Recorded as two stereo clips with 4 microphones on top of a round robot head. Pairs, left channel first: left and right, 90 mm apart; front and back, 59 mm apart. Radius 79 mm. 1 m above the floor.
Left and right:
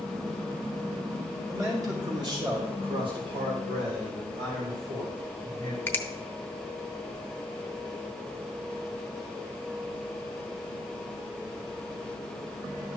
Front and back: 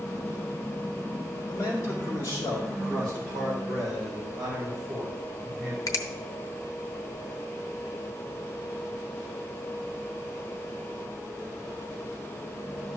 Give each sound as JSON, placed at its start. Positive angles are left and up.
{"t": 1.5, "sound": "a man speaking", "azimuth_deg": -35, "distance_m": 3.5}
{"t": 5.9, "sound": "a finger snap", "azimuth_deg": 20, "distance_m": 1.0}